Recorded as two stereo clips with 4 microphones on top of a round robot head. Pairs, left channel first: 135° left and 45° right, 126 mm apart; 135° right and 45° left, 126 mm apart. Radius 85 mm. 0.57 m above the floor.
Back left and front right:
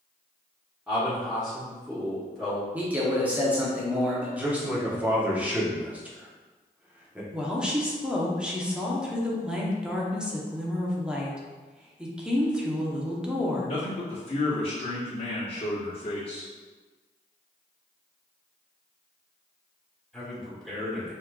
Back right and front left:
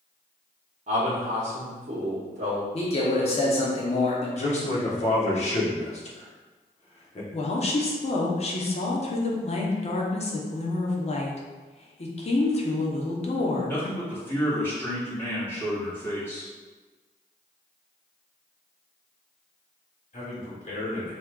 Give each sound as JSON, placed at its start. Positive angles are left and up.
{"t": 0.9, "sound": "a man speaking", "azimuth_deg": 45, "distance_m": 1.1}
{"t": 2.7, "sound": "a man speaking", "azimuth_deg": -120, "distance_m": 0.9}
{"t": 4.4, "sound": "a man speaking", "azimuth_deg": -120, "distance_m": 1.3}
{"t": 7.3, "sound": "a woman speaking", "azimuth_deg": -125, "distance_m": 1.0}
{"t": 13.6, "sound": "a man speaking", "azimuth_deg": 155, "distance_m": 1.8}
{"t": 20.1, "sound": "a man speaking", "azimuth_deg": -135, "distance_m": 1.9}